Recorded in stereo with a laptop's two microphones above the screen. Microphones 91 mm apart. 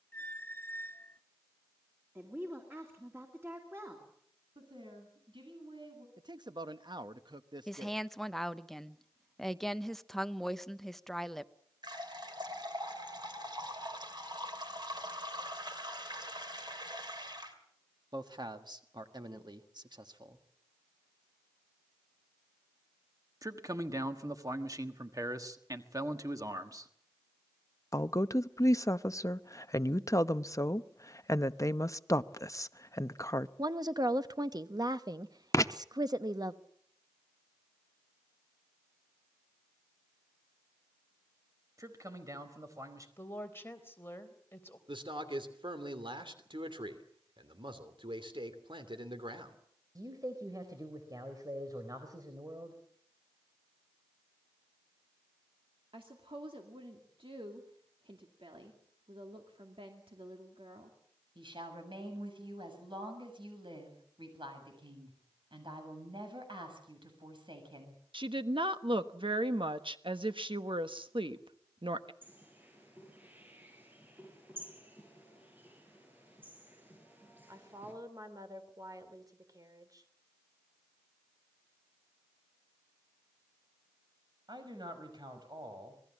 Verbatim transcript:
Then we will ask him about the dark well. But there, giving way... It takes about an hour to cook this... His dish. Hands went out again. Again his tongue moistened his dry lip. Both halves are eminently successful. Tripped coming down from the flying machine from Paris and fell into his arms. I'll go to the police officer, and you tell them so, and that they must stop this, and the cart... One was a girl of twenty, laughing, exquisitely lovely. Tripped coming down from the flying machine... The Lord Chancellor, it's... The stock is firmly lashed to a tree, and the muzzle to a stake planted in the ground. Do you think you have to do with galley slaves or novices in the world? I suppose it wouldn't do, hinted Billy, with a look from Ben to the little girl. He shall remain with you as long as you live, replied the king, and I will never ask you to forsake him. She did not look very much as if she were asleep, nor... I followed my mother quietly to the carriage. I do not recount all,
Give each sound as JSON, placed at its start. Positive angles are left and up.
{"t": 0.1, "sound": "a squeak", "side_deg": 25, "distance_m": 0.5}
{"t": 2.1, "sound": "a woman speaking", "side_deg": -25, "distance_m": 2.5}
{"t": 4.5, "sound": "a woman speaking", "side_deg": -65, "distance_m": 9.0}
{"t": 6.2, "sound": "a man speaking", "side_deg": -50, "distance_m": 0.8}
{"t": 7.7, "sound": "a woman speaking", "side_deg": 0, "distance_m": 0.9}
{"t": 11.8, "sound": "a running tap", "side_deg": -55, "distance_m": 2.5}
{"t": 18.1, "sound": "a man speaking", "side_deg": -50, "distance_m": 1.5}
{"t": 23.4, "sound": "a man speaking", "side_deg": -40, "distance_m": 1.4}
{"t": 27.9, "sound": "a woman speaking", "side_deg": 35, "distance_m": 0.8}
{"t": 33.6, "sound": "a woman speaking", "side_deg": -45, "distance_m": 0.8}
{"t": 35.5, "sound": "writing", "side_deg": 35, "distance_m": 0.6}
{"t": 41.8, "sound": "a man speaking", "side_deg": -40, "distance_m": 4.0}
{"t": 43.2, "sound": "a woman speaking", "side_deg": 25, "distance_m": 3.5}
{"t": 44.9, "sound": "a man speaking", "side_deg": -65, "distance_m": 3.0}
{"t": 50.0, "sound": "a man speaking", "side_deg": -45, "distance_m": 3.5}
{"t": 55.9, "sound": "a woman speaking", "side_deg": -75, "distance_m": 2.5}
{"t": 61.4, "sound": "a woman speaking", "side_deg": -65, "distance_m": 7.5}
{"t": 68.1, "sound": "a woman speaking", "side_deg": -65, "distance_m": 1.2}
{"t": 72.2, "sound": "a bird", "side_deg": -20, "distance_m": 9.0}
{"t": 77.5, "sound": "a woman speaking", "side_deg": -45, "distance_m": 3.5}
{"t": 84.5, "sound": "a man speaking", "side_deg": -55, "distance_m": 6.0}